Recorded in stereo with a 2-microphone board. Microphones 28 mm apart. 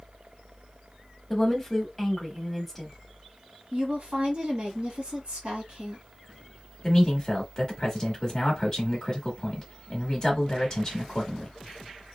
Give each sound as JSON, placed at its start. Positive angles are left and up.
{"t": 1.3, "sound": "a woman speaking", "side_deg": 5, "distance_m": 0.9}
{"t": 3.7, "sound": "a woman speaking", "side_deg": -40, "distance_m": 1.6}
{"t": 6.8, "sound": "a man speaking", "side_deg": 15, "distance_m": 1.0}